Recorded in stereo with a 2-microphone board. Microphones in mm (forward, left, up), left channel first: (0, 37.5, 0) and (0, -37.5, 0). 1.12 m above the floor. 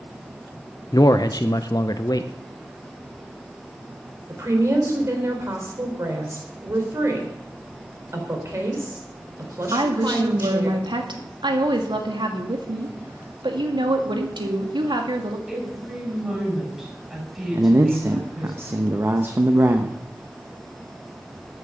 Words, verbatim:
Nor had she much longer to wait. The premiums within their possible grasp were three. A bookcase, a plush I wish you were my pet. I always love to have you with me. But you know it wouldn't do. You have your little... Every moment I feel... In an instant, I seemed to rise from the ground.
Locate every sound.
0.9 s a man speaking: 55° left (ahead or behind), 0.6 m
4.3 s a woman speaking: 35° right (ahead or behind), 4 m
9.7 s a woman speaking: 80° right, 2 m
15.5 s a woman speaking: 5° right (ahead or behind), 7 m
17.5 s a man speaking: 30° right (ahead or behind), 0.9 m